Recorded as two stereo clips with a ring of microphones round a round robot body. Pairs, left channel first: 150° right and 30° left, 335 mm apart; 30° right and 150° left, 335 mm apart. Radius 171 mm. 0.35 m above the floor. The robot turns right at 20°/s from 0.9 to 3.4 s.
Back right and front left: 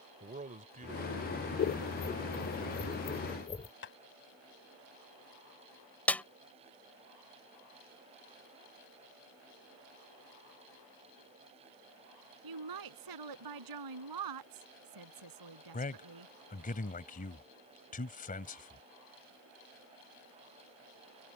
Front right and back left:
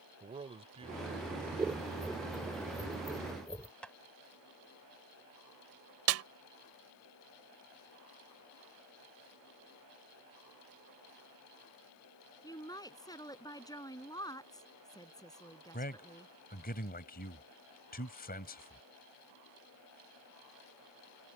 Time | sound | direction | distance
0.2 | a man speaking | 85° left | ?
1.6 | scissors | 135° right | ?
3.8 | tapping | 115° right | ?
6.1 | a snare drum | 125° left | ?
12.4 | a woman speaking | 50° left | ?
15.7 | a man speaking | 90° right | ?